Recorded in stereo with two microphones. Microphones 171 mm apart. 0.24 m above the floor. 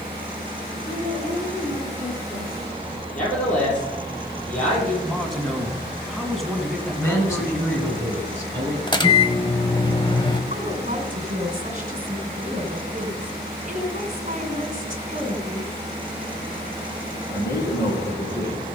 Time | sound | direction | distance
0.9 | a woman speaking | 40° left (ahead or behind) | 4 m
3.1 | a man speaking | 45° left (ahead or behind) | 7 m
5.0 | a man speaking | centre (ahead or behind) | 2 m
6.9 | a man speaking | 15° left (ahead or behind) | 3.5 m
8.9 | a microwave | 25° left (ahead or behind) | 0.9 m
10.5 | a woman speaking | 45° right (ahead or behind) | 2.5 m
17.3 | a man speaking | 75° left (ahead or behind) | 5.5 m